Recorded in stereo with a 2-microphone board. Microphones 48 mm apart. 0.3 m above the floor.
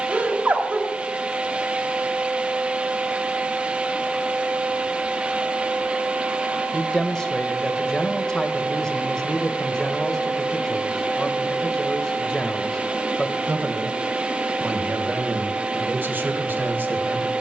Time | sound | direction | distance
0.1 | laughter | 30° right (ahead or behind) | 1.9 m
6.7 | a man speaking | 10° left (ahead or behind) | 1.3 m
13.5 | a man speaking | 45° right (ahead or behind) | 1.6 m